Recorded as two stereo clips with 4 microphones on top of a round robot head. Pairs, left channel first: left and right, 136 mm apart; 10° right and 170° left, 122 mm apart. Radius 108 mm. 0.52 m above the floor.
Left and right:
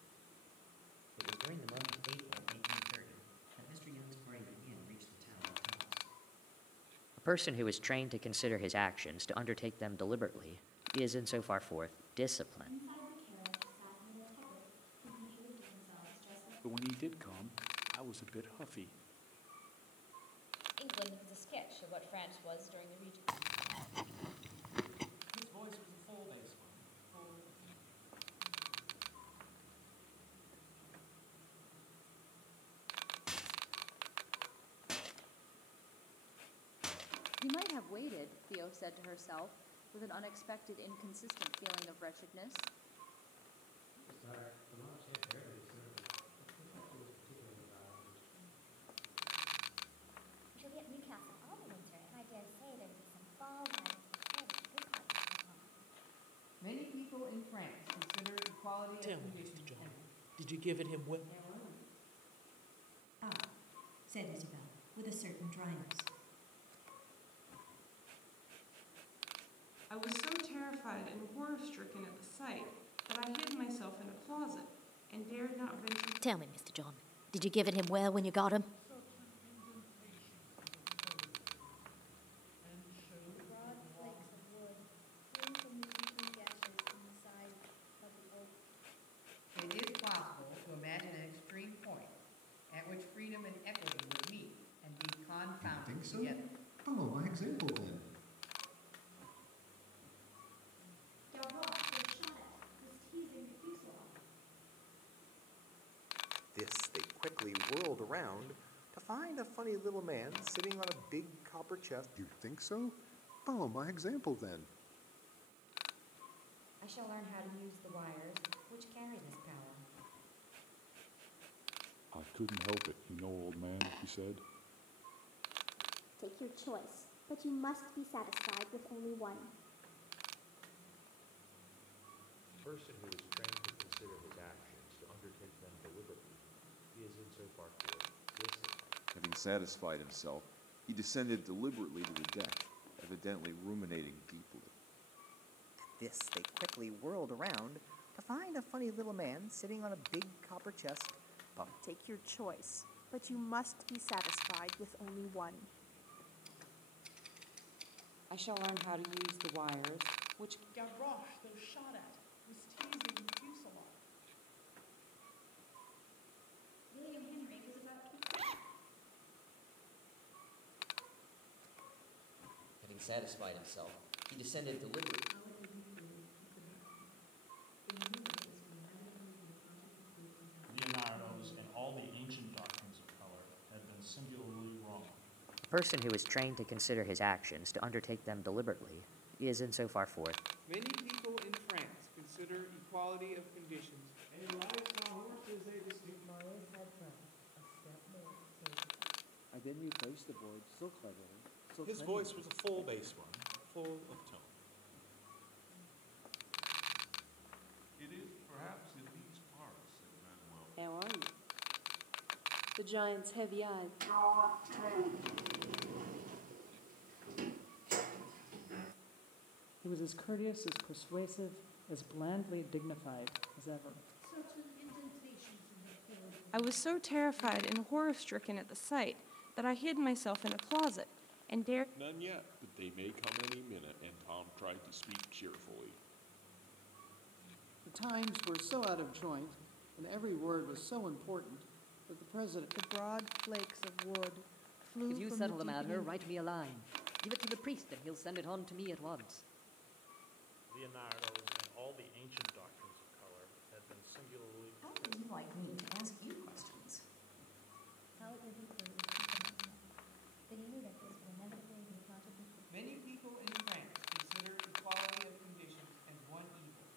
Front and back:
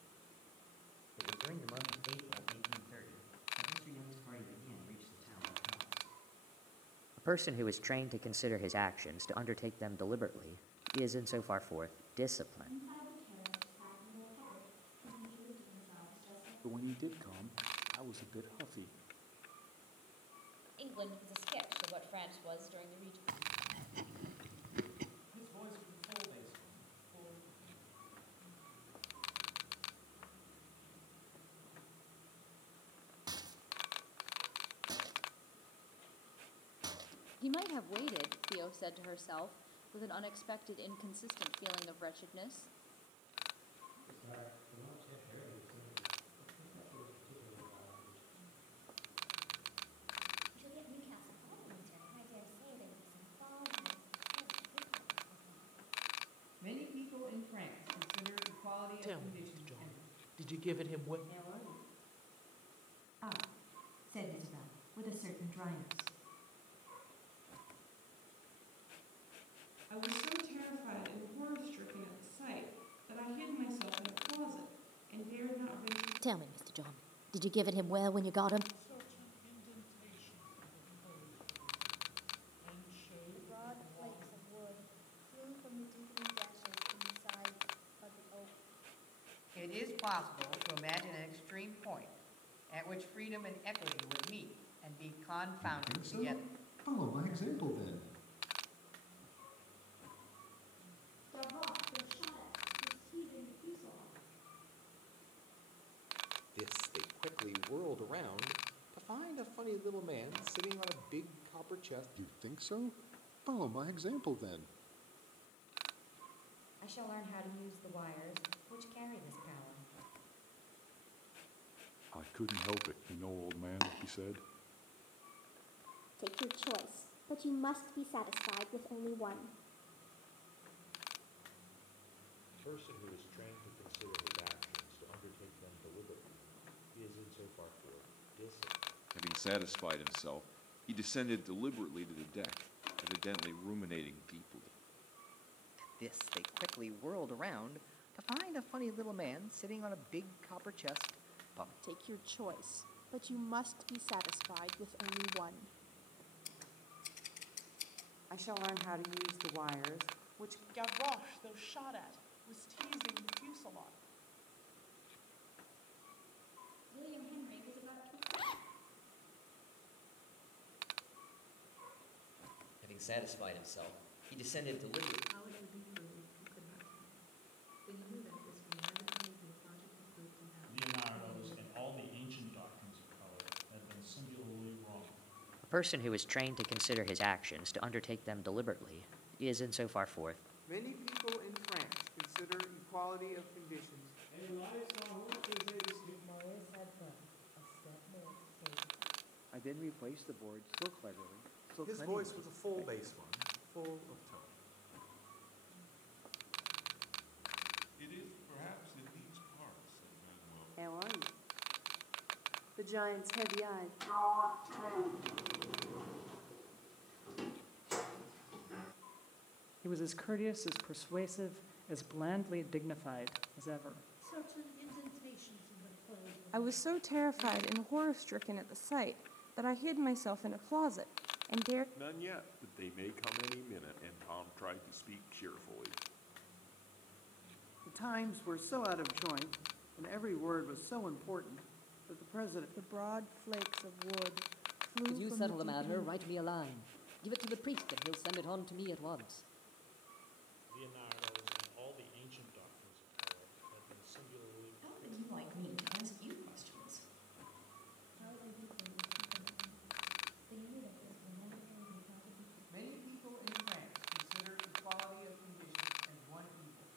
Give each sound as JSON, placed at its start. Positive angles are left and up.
{"t": 1.2, "sound": "a man speaking", "azimuth_deg": -120, "distance_m": 2.5}
{"t": 7.2, "sound": "a man speaking", "azimuth_deg": -175, "distance_m": 0.7}
{"t": 12.7, "sound": "a woman speaking", "azimuth_deg": -135, "distance_m": 8.5}
{"t": 16.6, "sound": "a man speaking", "azimuth_deg": -175, "distance_m": 1.5}
{"t": 20.8, "sound": "a woman speaking", "azimuth_deg": 130, "distance_m": 3.5}
{"t": 23.3, "sound": "chewing", "azimuth_deg": 180, "distance_m": 0.6}
{"t": 25.3, "sound": "a man speaking", "azimuth_deg": -140, "distance_m": 4.5}
{"t": 33.3, "sound": "a rattle", "azimuth_deg": -170, "distance_m": 0.8}
{"t": 37.4, "sound": "a woman speaking", "azimuth_deg": 30, "distance_m": 1.1}
{"t": 44.0, "sound": "a man speaking", "azimuth_deg": 150, "distance_m": 8.0}
{"t": 50.5, "sound": "a woman speaking", "azimuth_deg": -170, "distance_m": 4.5}
{"t": 56.6, "sound": "a man speaking", "azimuth_deg": 150, "distance_m": 3.5}
{"t": 59.0, "sound": "a woman speaking", "azimuth_deg": -110, "distance_m": 1.7}
{"t": 61.3, "sound": "a woman speaking", "azimuth_deg": 35, "distance_m": 8.0}
{"t": 63.2, "sound": "a woman speaking", "azimuth_deg": -110, "distance_m": 5.0}
{"t": 69.9, "sound": "a woman speaking", "azimuth_deg": 175, "distance_m": 7.5}
{"t": 76.2, "sound": "a woman speaking", "azimuth_deg": -175, "distance_m": 0.7}
{"t": 78.8, "sound": "a man speaking", "azimuth_deg": 10, "distance_m": 3.0}
{"t": 83.3, "sound": "a woman speaking", "azimuth_deg": 110, "distance_m": 4.0}
{"t": 89.5, "sound": "a man speaking", "azimuth_deg": 75, "distance_m": 4.5}
{"t": 95.6, "sound": "a man speaking", "azimuth_deg": -60, "distance_m": 4.5}
{"t": 101.3, "sound": "a woman speaking", "azimuth_deg": -80, "distance_m": 6.5}
{"t": 106.3, "sound": "a man speaking", "azimuth_deg": -160, "distance_m": 1.5}
{"t": 112.2, "sound": "a man speaking", "azimuth_deg": 150, "distance_m": 0.9}
{"t": 116.8, "sound": "a woman speaking", "azimuth_deg": -45, "distance_m": 3.5}
{"t": 122.1, "sound": "a man speaking", "azimuth_deg": -95, "distance_m": 0.8}
{"t": 123.8, "sound": "tapping", "azimuth_deg": 50, "distance_m": 2.5}
{"t": 126.2, "sound": "a woman speaking", "azimuth_deg": 30, "distance_m": 1.4}
{"t": 132.5, "sound": "a man speaking", "azimuth_deg": 0, "distance_m": 2.0}
{"t": 139.2, "sound": "a man speaking", "azimuth_deg": -90, "distance_m": 0.8}
{"t": 145.8, "sound": "a man speaking", "azimuth_deg": -125, "distance_m": 0.7}
{"t": 151.8, "sound": "a woman speaking", "azimuth_deg": 155, "distance_m": 0.8}
{"t": 156.4, "sound": "scissors", "azimuth_deg": -5, "distance_m": 0.9}
{"t": 158.3, "sound": "a woman speaking", "azimuth_deg": -125, "distance_m": 1.5}
{"t": 160.7, "sound": "a woman speaking", "azimuth_deg": 80, "distance_m": 3.5}
{"t": 166.9, "sound": "a woman speaking", "azimuth_deg": 125, "distance_m": 7.5}
{"t": 168.3, "sound": "a zipper", "azimuth_deg": -55, "distance_m": 1.4}
{"t": 172.8, "sound": "a man speaking", "azimuth_deg": -35, "distance_m": 2.5}
{"t": 175.3, "sound": "a woman speaking", "azimuth_deg": 85, "distance_m": 7.5}
{"t": 180.7, "sound": "a man speaking", "azimuth_deg": -145, "distance_m": 5.0}
{"t": 185.6, "sound": "a man speaking", "azimuth_deg": -115, "distance_m": 0.6}
{"t": 190.7, "sound": "a man speaking", "azimuth_deg": -75, "distance_m": 2.0}
{"t": 194.3, "sound": "a man speaking", "azimuth_deg": -50, "distance_m": 9.5}
{"t": 196.2, "sound": "a woman speaking", "azimuth_deg": 20, "distance_m": 3.0}
{"t": 199.5, "sound": "a man speaking", "azimuth_deg": 95, "distance_m": 1.0}
{"t": 201.8, "sound": "a man speaking", "azimuth_deg": -125, "distance_m": 2.0}
{"t": 208.0, "sound": "a man speaking", "azimuth_deg": -5, "distance_m": 3.5}
{"t": 210.8, "sound": "a woman speaking", "azimuth_deg": -130, "distance_m": 1.5}
{"t": 214.0, "sound": "a sliding door", "azimuth_deg": -100, "distance_m": 0.5}
{"t": 219.8, "sound": "a woman speaking", "azimuth_deg": 80, "distance_m": 1.2}
{"t": 224.2, "sound": "a man speaking", "azimuth_deg": 55, "distance_m": 8.5}
{"t": 226.5, "sound": "a woman speaking", "azimuth_deg": 180, "distance_m": 0.7}
{"t": 231.9, "sound": "a man speaking", "azimuth_deg": -80, "distance_m": 1.3}
{"t": 237.9, "sound": "a man speaking", "azimuth_deg": -75, "distance_m": 1.1}
{"t": 242.8, "sound": "a woman speaking", "azimuth_deg": 165, "distance_m": 1.0}
{"t": 245.1, "sound": "a man speaking", "azimuth_deg": -5, "distance_m": 0.8}
{"t": 250.7, "sound": "a man speaking", "azimuth_deg": -165, "distance_m": 2.0}
{"t": 254.8, "sound": "a woman speaking", "azimuth_deg": 160, "distance_m": 5.0}
{"t": 258.2, "sound": "a woman speaking", "azimuth_deg": 180, "distance_m": 3.0}
{"t": 262.7, "sound": "a man speaking", "azimuth_deg": -125, "distance_m": 5.0}